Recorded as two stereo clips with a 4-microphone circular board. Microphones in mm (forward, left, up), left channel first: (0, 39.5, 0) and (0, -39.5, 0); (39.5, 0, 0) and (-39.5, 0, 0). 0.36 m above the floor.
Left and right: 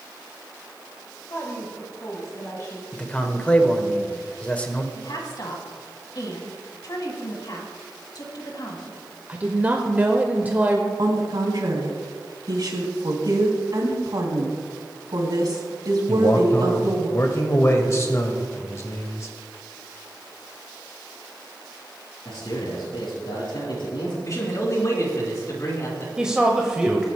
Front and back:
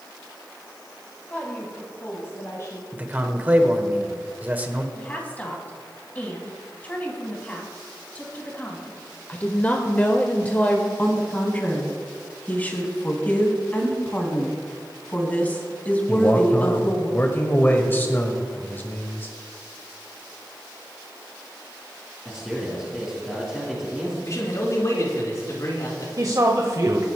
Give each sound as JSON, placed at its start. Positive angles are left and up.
{"t": 1.3, "sound": "a woman speaking", "azimuth_deg": 65, "distance_m": 1.8}
{"t": 2.9, "sound": "a man speaking", "azimuth_deg": 140, "distance_m": 1.3}
{"t": 4.9, "sound": "a woman speaking", "azimuth_deg": 65, "distance_m": 3.0}
{"t": 9.3, "sound": "a woman speaking", "azimuth_deg": -50, "distance_m": 1.0}
{"t": 11.0, "sound": "a woman speaking", "azimuth_deg": -65, "distance_m": 3.0}
{"t": 16.1, "sound": "a man speaking", "azimuth_deg": 55, "distance_m": 1.3}
{"t": 22.2, "sound": "a man speaking", "azimuth_deg": 80, "distance_m": 5.0}
{"t": 24.2, "sound": "a man speaking", "azimuth_deg": 45, "distance_m": 4.0}
{"t": 26.2, "sound": "a woman speaking", "azimuth_deg": -165, "distance_m": 1.2}